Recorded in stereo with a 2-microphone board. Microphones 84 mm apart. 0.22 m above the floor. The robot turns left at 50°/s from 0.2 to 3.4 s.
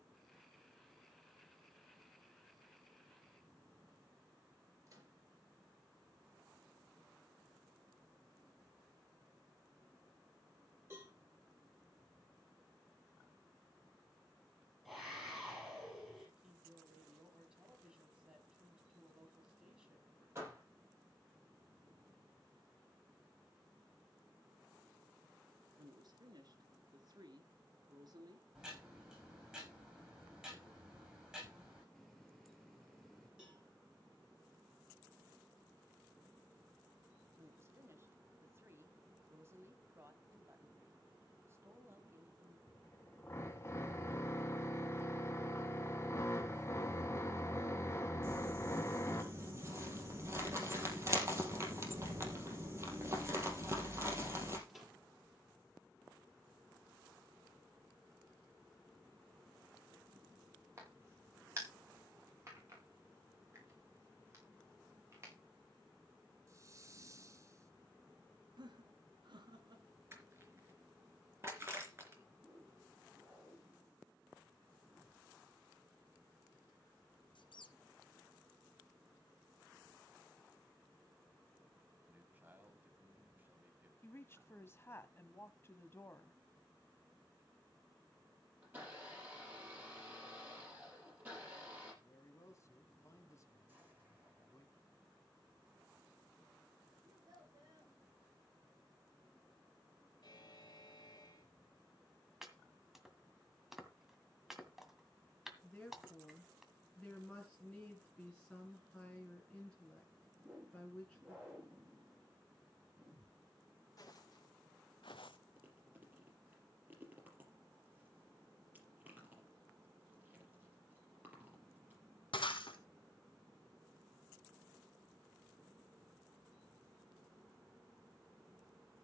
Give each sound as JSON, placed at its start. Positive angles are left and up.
{"t": 4.9, "sound": "a microwave", "side_deg": -40, "distance_m": 4.0}
{"t": 10.9, "sound": "a cowbell", "side_deg": -30, "distance_m": 9.5}
{"t": 14.8, "sound": "a scream", "side_deg": -5, "distance_m": 5.5}
{"t": 16.4, "sound": "a woman speaking", "side_deg": -15, "distance_m": 7.0}
{"t": 20.4, "sound": "a door slam", "side_deg": -30, "distance_m": 6.0}
{"t": 25.8, "sound": "a woman speaking", "side_deg": -50, "distance_m": 2.5}
{"t": 28.6, "sound": "ticking", "side_deg": -10, "distance_m": 6.5}
{"t": 31.9, "sound": "a running tap", "side_deg": 0, "distance_m": 2.5}
{"t": 33.4, "sound": "a cowbell", "side_deg": -15, "distance_m": 4.5}
{"t": 37.4, "sound": "a woman speaking", "side_deg": -30, "distance_m": 1.5}
{"t": 42.7, "sound": "a drill", "side_deg": 30, "distance_m": 2.0}
{"t": 48.2, "sound": "crumpling", "side_deg": -30, "distance_m": 3.5}
{"t": 54.7, "sound": "a microwave", "side_deg": -5, "distance_m": 4.5}
{"t": 60.8, "sound": "a crack", "side_deg": -35, "distance_m": 5.0}
{"t": 66.5, "sound": "a hiss", "side_deg": -40, "distance_m": 0.6}
{"t": 68.6, "sound": "laughter", "side_deg": -65, "distance_m": 2.0}
{"t": 70.1, "sound": "crushing", "side_deg": -30, "distance_m": 3.5}
{"t": 72.3, "sound": "a whoosh", "side_deg": -15, "distance_m": 7.5}
{"t": 77.3, "sound": "a squeak", "side_deg": 70, "distance_m": 0.7}
{"t": 82.1, "sound": "a man speaking", "side_deg": -25, "distance_m": 1.4}
{"t": 84.0, "sound": "a woman speaking", "side_deg": 30, "distance_m": 1.2}
{"t": 88.6, "sound": "a blender", "side_deg": -20, "distance_m": 6.5}
{"t": 92.0, "sound": "a man speaking", "side_deg": 35, "distance_m": 1.7}
{"t": 93.7, "sound": "an explosion", "side_deg": -25, "distance_m": 10.0}
{"t": 97.0, "sound": "a child speaking", "side_deg": -45, "distance_m": 9.0}
{"t": 100.2, "sound": "a buzzer", "side_deg": 55, "distance_m": 2.0}
{"t": 102.4, "sound": "chopping", "side_deg": -5, "distance_m": 2.0}
{"t": 105.6, "sound": "a woman speaking", "side_deg": 10, "distance_m": 3.0}
{"t": 110.3, "sound": "a whoosh", "side_deg": -20, "distance_m": 6.0}
{"t": 114.0, "sound": "footsteps", "side_deg": 45, "distance_m": 2.5}
{"t": 115.6, "sound": "chewing", "side_deg": -20, "distance_m": 4.0}
{"t": 122.3, "sound": "breaking glass", "side_deg": 85, "distance_m": 2.5}